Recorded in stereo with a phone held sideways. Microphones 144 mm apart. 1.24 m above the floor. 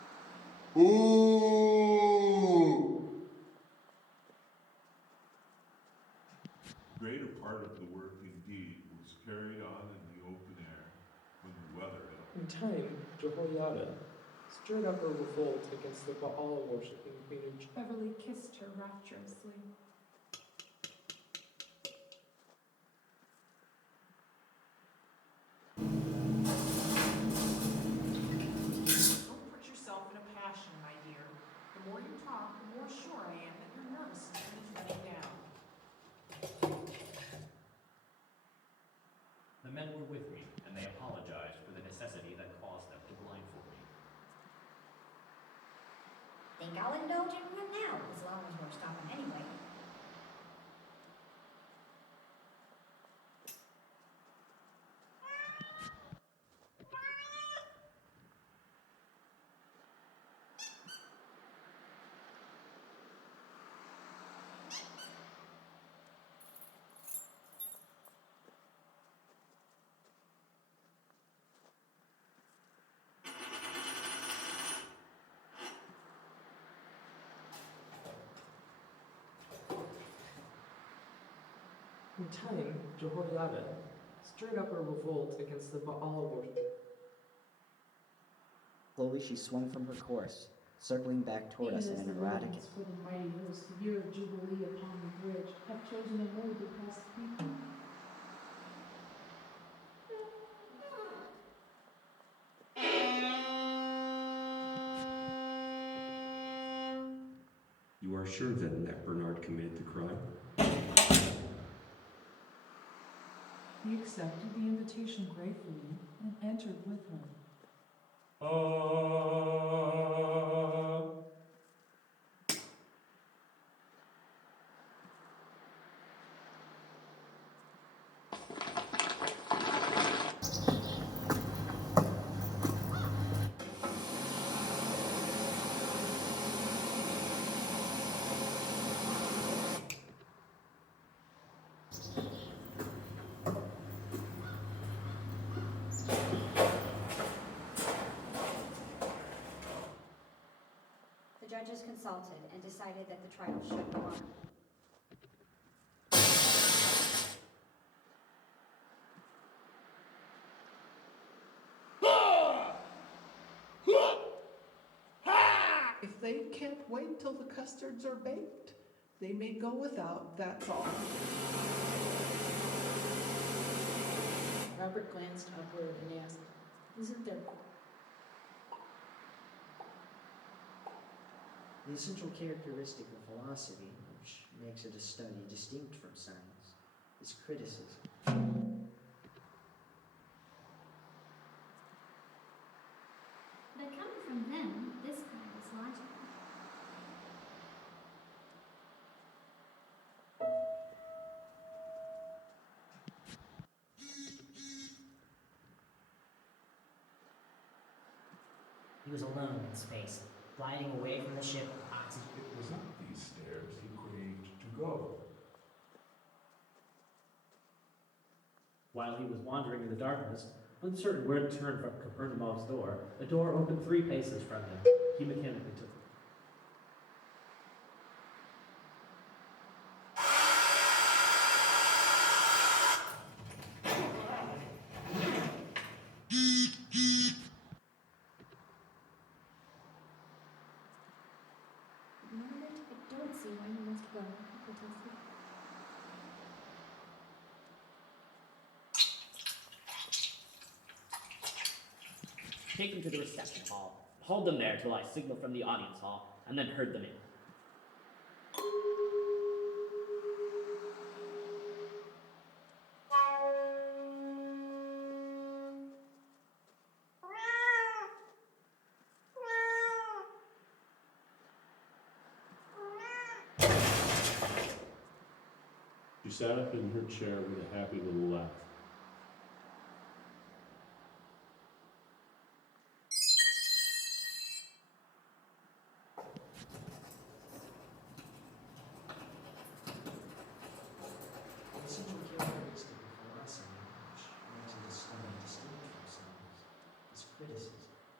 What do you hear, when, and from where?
0.8 s a shout: 25° right (ahead or behind), 2 m; by 2.9 s 5° left (ahead or behind), 2 m
6.9 s a man speaking: 25° left (ahead or behind), 4 m
12.3 s a woman speaking: 75° left (ahead or behind), 1.5 m
17.8 s a woman speaking: 20° left (ahead or behind), 3 m
20.3 s tapping: 25° left (ahead or behind), 0.6 m
25.8 s chewing: 50° right (ahead or behind), 2 m
29.3 s a woman speaking: 5° left (ahead or behind), 5 m
34.3 s a rattle: 65° right (ahead or behind), 1.2 m
39.6 s a man speaking: 15° right (ahead or behind), 3 m
46.6 s a woman speaking: 40° left (ahead or behind), 3 m
53.5 s a dropped coin: 55° left (ahead or behind), 2 m
55.2 s a cat meowing: 60° left (ahead or behind), 0.9 m
60.6 s a squeak: 60° right (ahead or behind), 2.5 m
66.4 s keys jangling: 85° left, 1.9 m
73.2 s a dropped coin: 5° right (ahead or behind), 2.5 m
77.5 s a rattle: 40° right (ahead or behind), 3.5 m
82.2 s a woman speaking: 10° left (ahead or behind), 3.5 m
86.6 s a cowbell: 45° left (ahead or behind), 1.3 m
89.0 s a man speaking: 30° right (ahead or behind), 0.6 m
91.6 s a woman speaking: 10° right (ahead or behind), 3.5 m
97.4 s a snare drum: 45° right (ahead or behind), 0.9 m
100.1 s a squeak: 60° right (ahead or behind), 2.5 m
102.8 s a violin: 55° right (ahead or behind), 5 m
108.0 s a man speaking: 70° right (ahead or behind), 4.5 m
110.6 s a door slam: 50° left (ahead or behind), 1.1 m
113.8 s a woman speaking: 5° left (ahead or behind), 4 m
118.4 s singing: 50° right (ahead or behind), 3 m
122.5 s breaking glass: 45° right (ahead or behind), 1.7 m
128.3 s a rattle: 30° left (ahead or behind), 0.5 m
130.4 s a bird: 25° right (ahead or behind), 0.5 m
133.6 s a hair dryer: 30° right (ahead or behind), 0.7 m
139.9 s a finger snap: 40° left (ahead or behind), 0.6 m
141.9 s a bird: 65° right (ahead or behind), 2 m
146.1 s footsteps: 10° right (ahead or behind), 4.5 m; by 149.9 s 20° right (ahead or behind), 7 m
151.4 s a woman speaking: 20° right (ahead or behind), 2 m
153.5 s knocking: 20° right (ahead or behind), 5.5 m
156.1 s breaking glass: 30° left (ahead or behind), 0.7 m
162.0 s a scream: 40° left (ahead or behind), 0.7 m
166.0 s a woman speaking: 75° right (ahead or behind), 1.8 m
170.6 s a hair dryer: 70° right (ahead or behind), 2.5 m
174.8 s a woman speaking: 30° left (ahead or behind), 1.6 m
177.5 s a pop: 70° right (ahead or behind), 3 m
181.8 s a man speaking: 10° right (ahead or behind), 3 m
188.3 s a snare drum: 20° right (ahead or behind), 1.1 m
193.7 s a woman speaking: 70° right (ahead or behind), 4.5 m
200.4 s a piano: 45° right (ahead or behind), 1.7 m
204.0 s a phone buzzing: 50° right (ahead or behind), 5 m
209.1 s a man speaking: 20° right (ahead or behind), 3 m
212.3 s a man speaking: 40° right (ahead or behind), 5.5 m
218.9 s a man speaking: 10° left (ahead or behind), 2.5 m
224.8 s a cowbell: 15° right (ahead or behind), 1.1 m
230.2 s a hair dryer: 65° right (ahead or behind), 1.6 m
233.1 s a zipper: 55° right (ahead or behind), 4 m
236.3 s a phone buzzing: 55° right (ahead or behind), 0.6 m
242.2 s a woman speaking: 85° right, 1.5 m
248.9 s chewing: 65° right (ahead or behind), 1.7 m
252.8 s a man speaking: 70° right (ahead or behind), 0.7 m
258.5 s a clink: 30° left (ahead or behind), 0.8 m
263.1 s a flute: 45° left (ahead or behind), 3.5 m
267.2 s a cat meowing: centre (ahead or behind), 1.0 m
273.6 s an explosion: 60° right (ahead or behind), 2 m
276.2 s a man speaking: 80° left, 0.9 m
283.1 s a chime: 25° right (ahead or behind), 4.5 m
286.2 s writing: 30° right (ahead or behind), 4 m
291.8 s a man speaking: 40° left (ahead or behind), 3.5 m